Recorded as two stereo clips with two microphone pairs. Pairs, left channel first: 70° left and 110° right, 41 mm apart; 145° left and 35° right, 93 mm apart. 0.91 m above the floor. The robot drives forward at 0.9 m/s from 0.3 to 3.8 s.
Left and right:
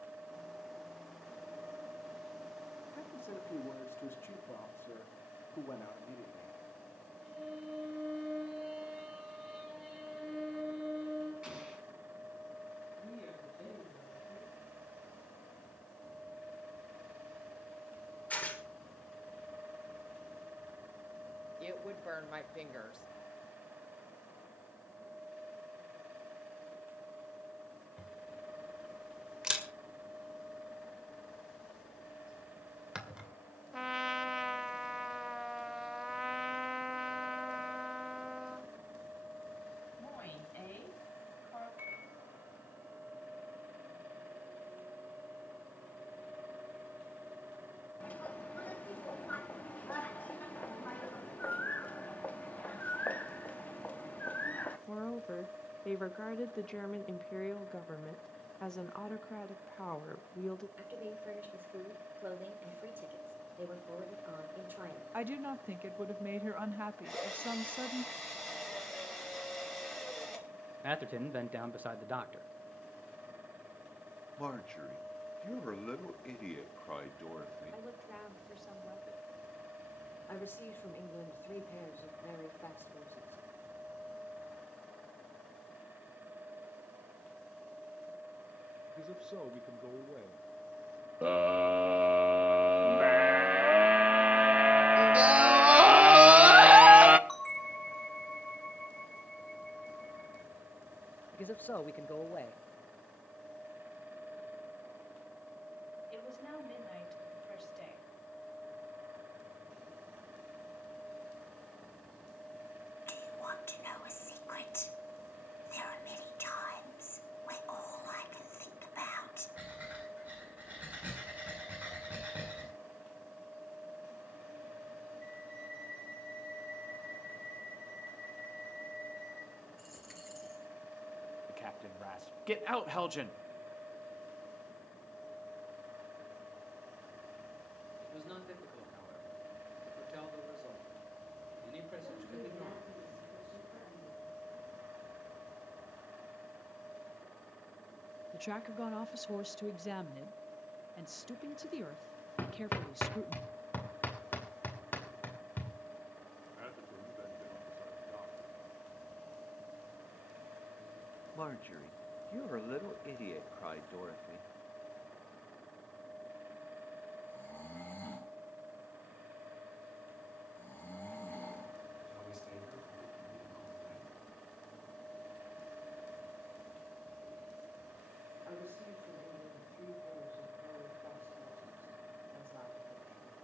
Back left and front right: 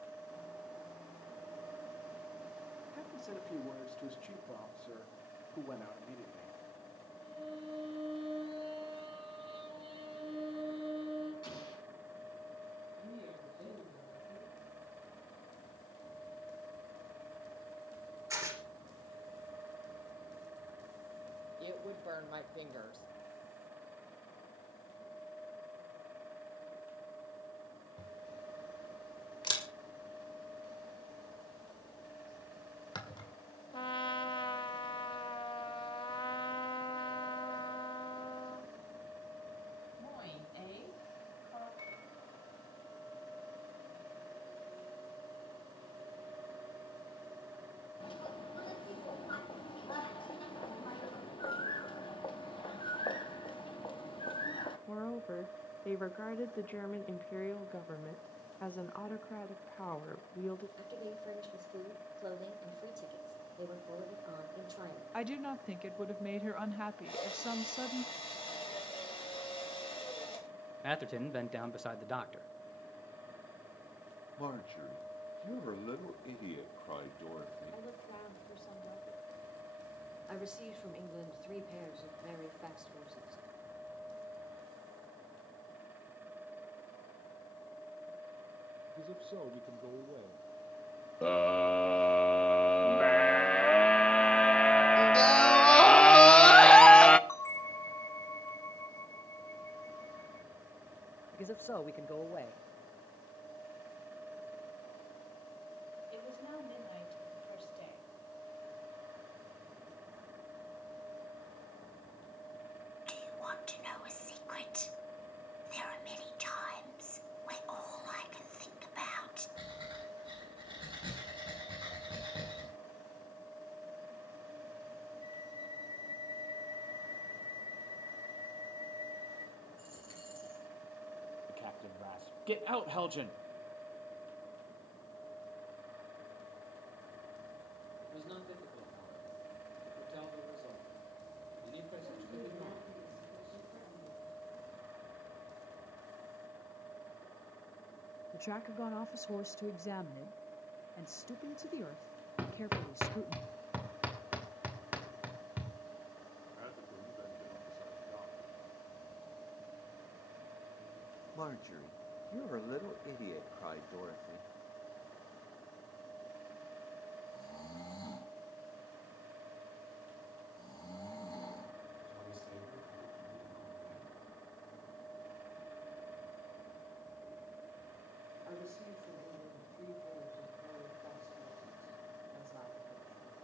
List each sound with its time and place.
2.9 s a man speaking: 45° left, 2 m; by 6.6 s 65° left, 1.7 m
7.2 s a violin: 35° right, 7 m
11.4 s an explosion: straight behind, 5 m
13.0 s a woman speaking: 55° right, 8.5 m
18.3 s tearing paper: 20° left, 3 m
21.6 s a woman speaking: 45° right, 1.0 m
28.0 s a camera shutter: straight behind, 2 m
33.7 s a trumpet: 170° left, 0.6 m
40.0 s a woman speaking: 105° left, 5.5 m
41.8 s a microwave: 80° right, 2.5 m
48.0 s a bird: 115° left, 1.0 m
54.9 s a woman speaking: 110° left, 0.7 m
60.8 s a woman speaking: 75° right, 2.5 m
65.1 s a woman speaking: 115° right, 0.7 m
67.0 s a drill: 150° left, 5.5 m
70.8 s a man speaking: 120° right, 0.8 m
74.4 s a man speaking: 140° left, 1.4 m
77.7 s a woman speaking: 160° left, 2.5 m
80.3 s a woman speaking: 45° left, 2.5 m
88.9 s a man speaking: 40° right, 0.6 m
91.2 s a scream: 145° right, 0.7 m
97.3 s a bell: 140° left, 0.5 m
101.3 s a man speaking: 85° left, 0.5 m
106.1 s a woman speaking: 150° left, 5 m
113.1 s whispering: 65° left, 1.5 m
119.6 s breathing: 65° right, 8.5 m
125.2 s a flute: 120° left, 6 m
129.8 s a dropped coin: 25° right, 4 m
131.5 s a man speaking: 30° right, 0.9 m
138.0 s a man speaking: 40° right, 3.5 m
142.0 s a woman speaking: 55° right, 8.5 m
148.3 s a woman speaking: 160° left, 0.6 m
152.4 s hammering: 35° left, 2.5 m
156.6 s a man speaking: 80° right, 1.9 m
161.3 s a man speaking: 100° left, 0.8 m
167.2 s snoring: 105° left, 6 m
172.1 s a man speaking: 40° right, 9.5 m
178.4 s a woman speaking: 95° right, 3.5 m